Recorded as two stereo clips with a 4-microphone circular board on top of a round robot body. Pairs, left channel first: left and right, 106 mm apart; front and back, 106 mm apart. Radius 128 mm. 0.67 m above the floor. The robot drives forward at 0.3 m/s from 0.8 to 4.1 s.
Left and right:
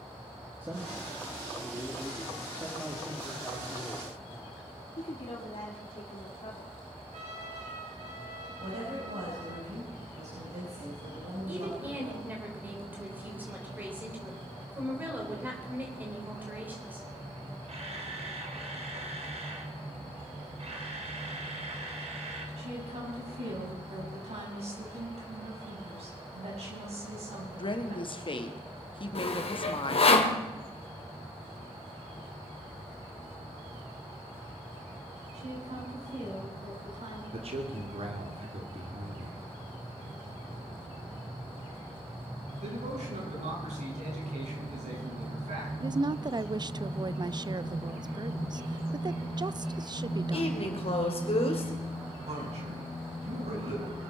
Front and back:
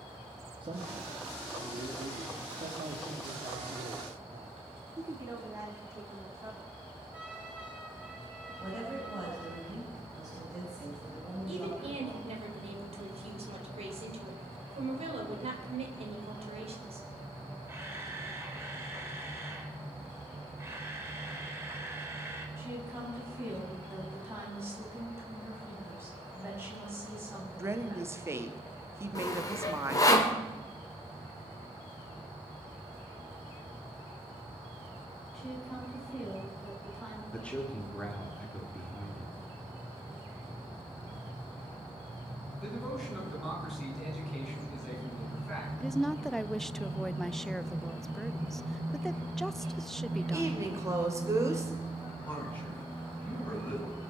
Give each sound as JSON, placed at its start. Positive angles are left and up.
{"t": 0.6, "sound": "a man speaking", "azimuth_deg": -160, "distance_m": 1.9}
{"t": 5.0, "sound": "a woman speaking", "azimuth_deg": 120, "distance_m": 2.5}
{"t": 7.1, "sound": "a trumpet", "azimuth_deg": -100, "distance_m": 7.5}
{"t": 8.6, "sound": "a woman speaking", "azimuth_deg": -95, "distance_m": 5.5}
{"t": 11.5, "sound": "a woman speaking", "azimuth_deg": -165, "distance_m": 4.0}
{"t": 17.7, "sound": "a camera shutter", "azimuth_deg": -115, "distance_m": 2.5}
{"t": 22.6, "sound": "a woman speaking", "azimuth_deg": -115, "distance_m": 7.0}
{"t": 27.6, "sound": "a woman speaking", "azimuth_deg": 120, "distance_m": 1.5}
{"t": 29.1, "sound": "sawing", "azimuth_deg": 60, "distance_m": 1.7}
{"t": 35.3, "sound": "a woman speaking", "azimuth_deg": -85, "distance_m": 7.5}
{"t": 37.3, "sound": "a man speaking", "azimuth_deg": -80, "distance_m": 2.5}
{"t": 42.6, "sound": "a man speaking", "azimuth_deg": -90, "distance_m": 6.5}
{"t": 45.8, "sound": "a woman speaking", "azimuth_deg": -85, "distance_m": 0.6}
{"t": 50.3, "sound": "a woman speaking", "azimuth_deg": 120, "distance_m": 3.0}
{"t": 52.2, "sound": "a man speaking", "azimuth_deg": -75, "distance_m": 6.0}